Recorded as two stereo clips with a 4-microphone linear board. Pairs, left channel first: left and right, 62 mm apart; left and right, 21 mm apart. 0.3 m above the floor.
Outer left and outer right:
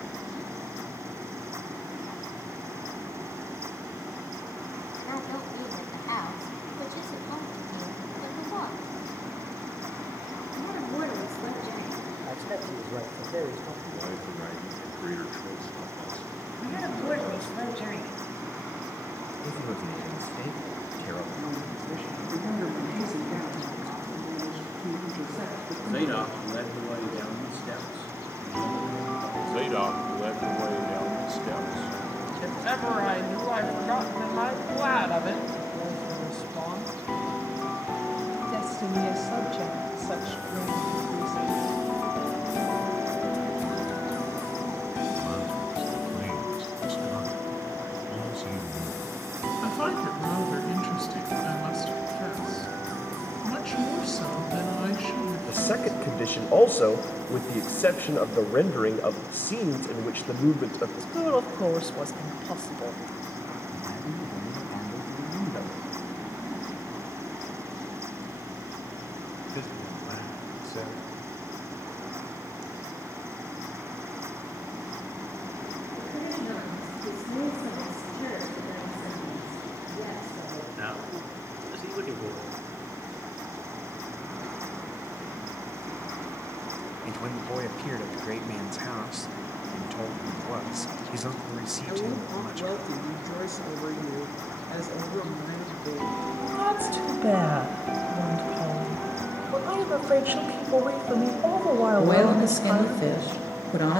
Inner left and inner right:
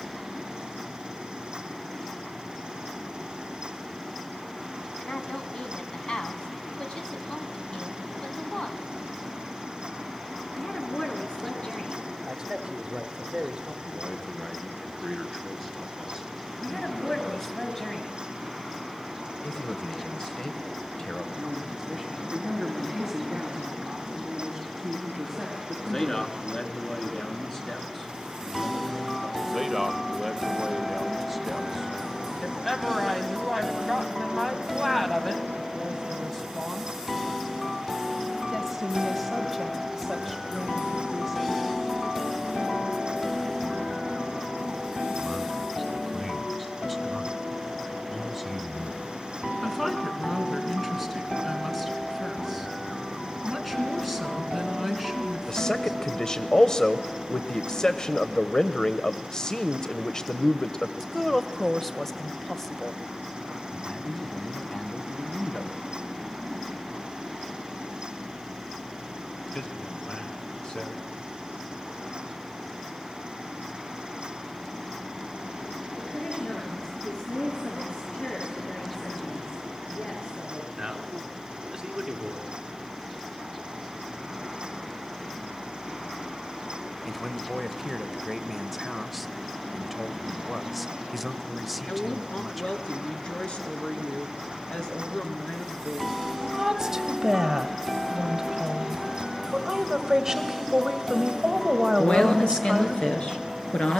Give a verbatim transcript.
And I don't mean at the house, but just at home with me, because of what? I had a mortar with Slim Jim. I expect he was right, because there he's talking about it. Right, greater choice of us. I had a mortar with Slim Jim. If you look at Jim's face, terrible. Remember, when Casey got to the top, he managed to intercept. Zadok led the way down the steps. Zadok led the way down the steps. If ever I knew I'd forgotten him, I'm glad of it, was the response. Destiny is subject to such grand caprices. I find it rather interesting, I must confess. Much more so than I should. The second condition also, with the exception of the rendering of scenes in which the movement of the school, of course, was impossible. Now, what is he looking for? And when the boy appeared at the great man's house and told him he was, his uncle received him with much joy. Rejoice over you as over my faith. That's too bad, mourned Polly. Well, I am afraid she'll keep away from me all the while. Boil the skin of fish, put on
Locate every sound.
5.0 s a woman speaking: 60° left (ahead or behind), 3 m
10.5 s a woman speaking: 65° left (ahead or behind), 4 m
12.3 s a man speaking: 30° right (ahead or behind), 1.3 m
13.8 s a man speaking: 20° left (ahead or behind), 3.5 m
16.6 s a woman speaking: 20° left (ahead or behind), 5.5 m
19.4 s a man speaking: 35° left (ahead or behind), 1.9 m
21.4 s a man speaking: 10° right (ahead or behind), 3 m
25.8 s a man speaking: 35° left (ahead or behind), 4 m
29.4 s a man speaking: 5° right (ahead or behind), 1.3 m
32.4 s a woman speaking: 10° left (ahead or behind), 2 m
38.5 s a woman speaking: centre (ahead or behind), 1.8 m
45.2 s a man speaking: 10° left (ahead or behind), 2.5 m
49.6 s a woman speaking: 10° left (ahead or behind), 3.5 m
55.5 s a man speaking: 35° left (ahead or behind), 1.0 m
61.0 s a woman speaking: 15° left (ahead or behind), 1.3 m
63.7 s a man speaking: 55° left (ahead or behind), 2.5 m
69.5 s a man speaking: 60° left (ahead or behind), 3.5 m
76.0 s a woman speaking: 55° left (ahead or behind), 6.5 m
80.8 s a man speaking: 20° right (ahead or behind), 3 m
87.0 s a man speaking: 5° right (ahead or behind), 0.9 m
91.9 s a woman speaking: 65° left (ahead or behind), 3 m
96.4 s a woman speaking: 30° right (ahead or behind), 1.4 m
102.0 s a woman speaking: 75° left (ahead or behind), 4 m